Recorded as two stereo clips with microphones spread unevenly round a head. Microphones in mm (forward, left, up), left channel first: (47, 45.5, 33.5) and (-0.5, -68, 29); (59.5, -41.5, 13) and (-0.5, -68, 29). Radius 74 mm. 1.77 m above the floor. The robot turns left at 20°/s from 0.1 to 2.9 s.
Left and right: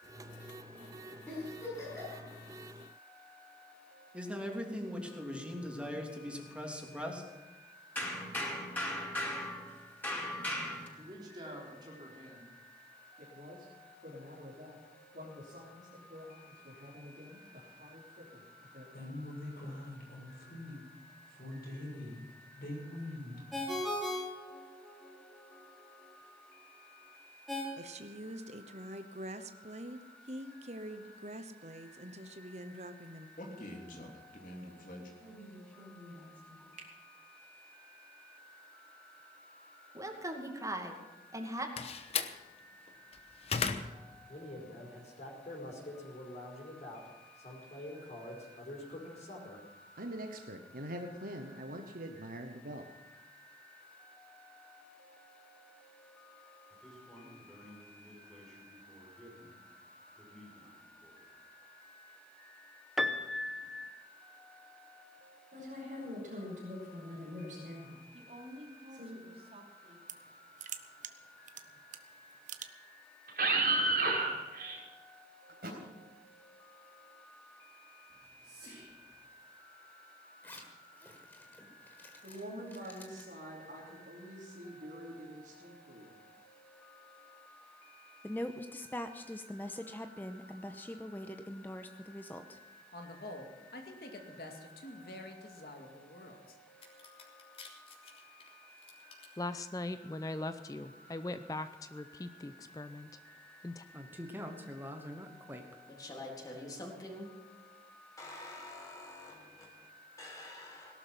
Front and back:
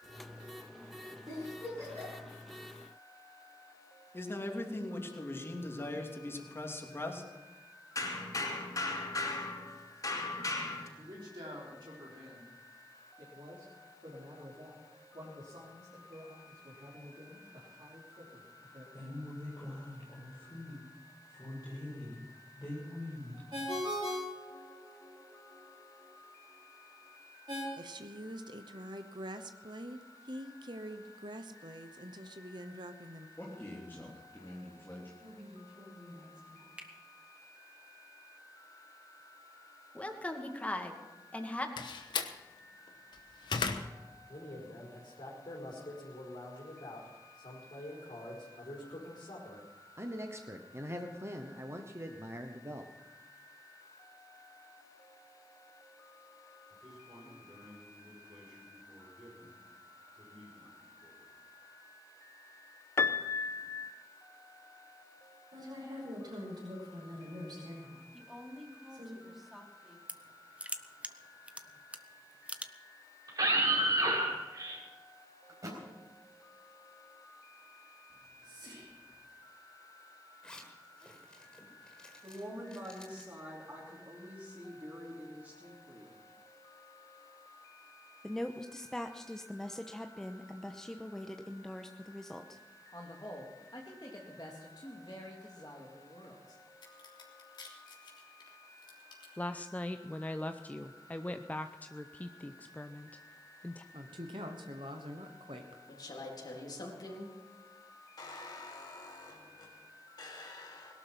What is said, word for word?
Is now everything which the regime desires to be suppressed, suppressed? He reached down and took her hand. It was, for the matter of that, one of the signs that airlines were having again the high flicker that then will they glad all free, for daily they breathe. If she used a dried grass blade, he carried grass blades until she began dropping them. What games are demanding pledge? Welcome, he cried, and had. Many of them had stacked their muskets and were lounging about, some playing cards, others cooking supper. I'm an expert, and I have a plan I want you to admire and develop. At this point, the baron made pledge for Gilpin, but need not report. But I have no time to look for another nurse now. You only call to her softly. The woman by his side I could only see very indistinctly. The note was dispatched as the message had been, and Bathsheba waited indoors for the result. On the whole, I think they get the best of two very desirable worlds. Last night, when I left you, I went back to repeat the experiment. And t- on two counts, her laws are not quite. But shall I tell you something?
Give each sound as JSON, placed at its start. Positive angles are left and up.
{"t": 1.3, "sound": "a giggle", "azimuth_deg": 150, "distance_m": 8.5}
{"t": 4.1, "sound": "a man speaking", "azimuth_deg": -30, "distance_m": 3.0}
{"t": 8.0, "sound": "hammering", "azimuth_deg": -10, "distance_m": 5.0}
{"t": 11.0, "sound": "a man speaking", "azimuth_deg": -175, "distance_m": 3.5}
{"t": 13.2, "sound": "a man speaking", "azimuth_deg": -145, "distance_m": 4.5}
{"t": 18.9, "sound": "a woman speaking", "azimuth_deg": 90, "distance_m": 7.0}
{"t": 23.5, "sound": "a ringtone", "azimuth_deg": 155, "distance_m": 2.5}
{"t": 27.8, "sound": "a woman speaking", "azimuth_deg": -160, "distance_m": 0.9}
{"t": 33.4, "sound": "a man speaking", "azimuth_deg": 100, "distance_m": 3.5}
{"t": 35.2, "sound": "a woman speaking", "azimuth_deg": 150, "distance_m": 9.5}
{"t": 36.8, "sound": "a finger snap", "azimuth_deg": -85, "distance_m": 2.5}
{"t": 40.0, "sound": "a woman speaking", "azimuth_deg": -45, "distance_m": 2.5}
{"t": 41.8, "sound": "a door slam", "azimuth_deg": 35, "distance_m": 1.0}
{"t": 44.3, "sound": "a man speaking", "azimuth_deg": 35, "distance_m": 5.0}
{"t": 50.0, "sound": "a man speaking", "azimuth_deg": -105, "distance_m": 1.1}
{"t": 56.7, "sound": "a man speaking", "azimuth_deg": 155, "distance_m": 5.5}
{"t": 63.0, "sound": "a piano", "azimuth_deg": -25, "distance_m": 0.8}
{"t": 65.5, "sound": "a woman speaking", "azimuth_deg": -150, "distance_m": 6.0}
{"t": 68.1, "sound": "a woman speaking", "azimuth_deg": -70, "distance_m": 4.0}
{"t": 70.1, "sound": "crushing", "azimuth_deg": -90, "distance_m": 1.0}
{"t": 73.3, "sound": "a scream", "azimuth_deg": -140, "distance_m": 5.5}
{"t": 75.5, "sound": "a thud", "azimuth_deg": -135, "distance_m": 4.0}
{"t": 78.1, "sound": "whispering", "azimuth_deg": -175, "distance_m": 4.5}
{"t": 80.4, "sound": "a zipper", "azimuth_deg": 120, "distance_m": 1.6}
{"t": 82.2, "sound": "a woman speaking", "azimuth_deg": -115, "distance_m": 4.0}
{"t": 88.2, "sound": "a woman speaking", "azimuth_deg": 130, "distance_m": 0.8}
{"t": 92.9, "sound": "a man speaking", "azimuth_deg": 85, "distance_m": 2.5}
{"t": 96.8, "sound": "a crack", "azimuth_deg": 25, "distance_m": 3.5}
{"t": 99.4, "sound": "a woman speaking", "azimuth_deg": 105, "distance_m": 0.5}
{"t": 103.9, "sound": "a man speaking", "azimuth_deg": 170, "distance_m": 1.2}
{"t": 105.9, "sound": "a woman speaking", "azimuth_deg": 5, "distance_m": 4.0}
{"t": 108.2, "sound": "a squeak", "azimuth_deg": 5, "distance_m": 3.5}